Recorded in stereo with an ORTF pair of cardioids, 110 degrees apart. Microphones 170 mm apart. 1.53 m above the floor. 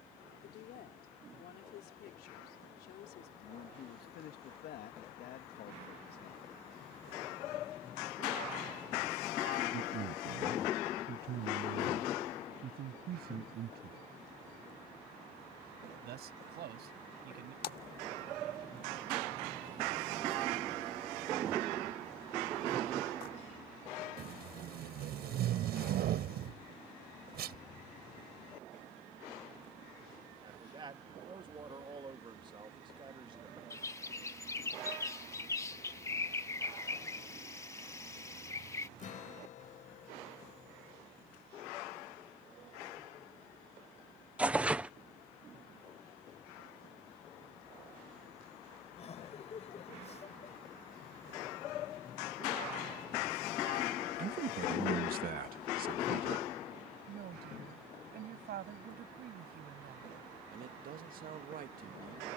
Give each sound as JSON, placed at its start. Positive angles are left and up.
{"t": 0.4, "sound": "a woman speaking", "azimuth_deg": 70}
{"t": 3.4, "sound": "a man speaking", "azimuth_deg": 65}
{"t": 9.7, "sound": "a man speaking", "azimuth_deg": -65}
{"t": 16.0, "sound": "a man speaking", "azimuth_deg": -70}
{"t": 17.6, "sound": "a splash", "azimuth_deg": 65}
{"t": 24.2, "sound": "tape being pulled", "azimuth_deg": -70}
{"t": 30.4, "sound": "a man speaking", "azimuth_deg": -30}
{"t": 33.7, "sound": "a bird", "azimuth_deg": 15}
{"t": 39.0, "sound": "a guitar", "azimuth_deg": 50}
{"t": 44.4, "sound": "tearing paper", "azimuth_deg": -10}
{"t": 49.0, "sound": "laughter", "azimuth_deg": 40}
{"t": 54.2, "sound": "a man speaking", "azimuth_deg": -60}
{"t": 57.1, "sound": "a woman speaking", "azimuth_deg": -65}
{"t": 60.5, "sound": "a man speaking", "azimuth_deg": -55}